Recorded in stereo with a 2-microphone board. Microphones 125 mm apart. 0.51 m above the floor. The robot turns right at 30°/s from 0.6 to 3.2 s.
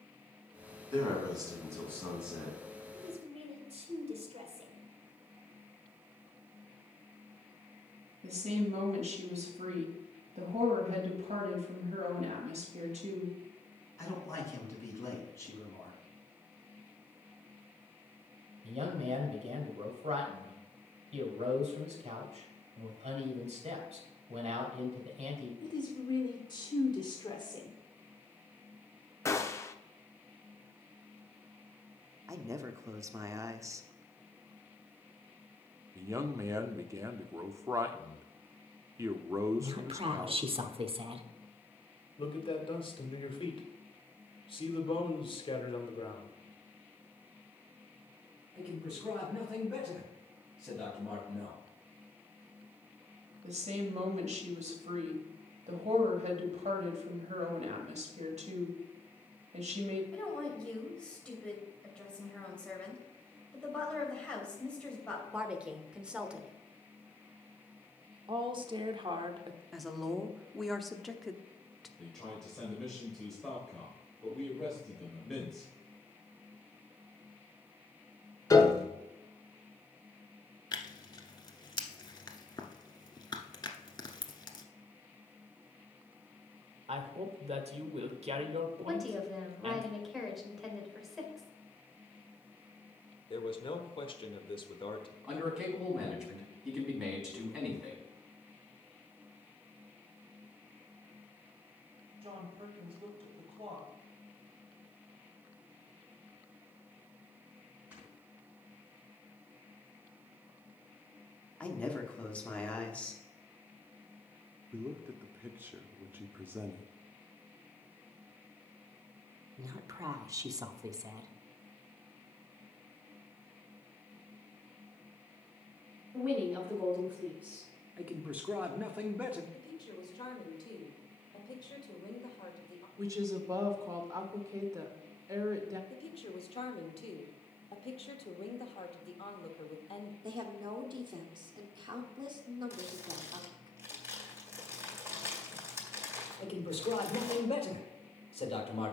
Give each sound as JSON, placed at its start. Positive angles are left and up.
{"t": 0.9, "sound": "a man speaking", "azimuth_deg": -45, "distance_m": 3.5}
{"t": 2.9, "sound": "a woman speaking", "side_deg": -55, "distance_m": 2.0}
{"t": 8.2, "sound": "a woman speaking", "side_deg": -65, "distance_m": 3.0}
{"t": 14.0, "sound": "a man speaking", "side_deg": 25, "distance_m": 3.5}
{"t": 18.6, "sound": "a man speaking", "side_deg": -65, "distance_m": 3.0}
{"t": 25.6, "sound": "a woman speaking", "side_deg": 35, "distance_m": 1.0}
{"t": 29.2, "sound": "a gunshot", "side_deg": 25, "distance_m": 0.6}
{"t": 32.3, "sound": "a man speaking", "side_deg": -25, "distance_m": 0.7}
{"t": 36.0, "sound": "a man speaking", "side_deg": -25, "distance_m": 0.7}
{"t": 39.6, "sound": "a woman speaking", "side_deg": -50, "distance_m": 1.0}
{"t": 42.2, "sound": "a man speaking", "side_deg": 45, "distance_m": 1.6}
{"t": 48.5, "sound": "a man speaking", "side_deg": -5, "distance_m": 4.0}
{"t": 53.4, "sound": "a woman speaking", "side_deg": -70, "distance_m": 2.0}
{"t": 60.1, "sound": "a woman speaking", "side_deg": 10, "distance_m": 3.0}
{"t": 65.3, "sound": "a woman speaking", "side_deg": -10, "distance_m": 1.2}
{"t": 68.3, "sound": "a woman speaking", "side_deg": -40, "distance_m": 1.0}
{"t": 69.7, "sound": "a woman speaking", "side_deg": 0, "distance_m": 0.8}
{"t": 72.0, "sound": "a man speaking", "side_deg": 5, "distance_m": 2.5}
{"t": 78.5, "sound": "a piano", "side_deg": 25, "distance_m": 1.4}
{"t": 80.7, "sound": "tearing paper", "side_deg": 35, "distance_m": 1.2}
{"t": 86.9, "sound": "a woman speaking", "side_deg": -60, "distance_m": 1.3}
{"t": 88.9, "sound": "a woman speaking", "side_deg": 0, "distance_m": 2.5}
{"t": 93.3, "sound": "a man speaking", "side_deg": 45, "distance_m": 1.2}
{"t": 95.2, "sound": "a man speaking", "side_deg": -5, "distance_m": 4.5}
{"t": 102.2, "sound": "a woman speaking", "side_deg": -50, "distance_m": 2.5}
{"t": 107.9, "sound": "snoring", "side_deg": -10, "distance_m": 4.0}
{"t": 111.6, "sound": "a man speaking", "side_deg": 10, "distance_m": 1.3}
{"t": 114.7, "sound": "a man speaking", "side_deg": -15, "distance_m": 0.7}
{"t": 119.6, "sound": "a woman speaking", "side_deg": -30, "distance_m": 0.7}
{"t": 126.1, "sound": "a woman speaking", "side_deg": -10, "distance_m": 2.5}
{"t": 128.0, "sound": "a man speaking", "side_deg": -10, "distance_m": 0.7}
{"t": 129.5, "sound": "a woman speaking", "side_deg": 35, "distance_m": 2.0}
{"t": 133.0, "sound": "a woman speaking", "side_deg": -25, "distance_m": 1.3}
{"t": 135.9, "sound": "a woman speaking", "side_deg": 50, "distance_m": 1.2}
{"t": 140.2, "sound": "a woman speaking", "side_deg": -40, "distance_m": 1.3}
{"t": 142.7, "sound": "crumpling", "side_deg": -20, "distance_m": 2.0}
{"t": 146.4, "sound": "a man speaking", "side_deg": 50, "distance_m": 2.0}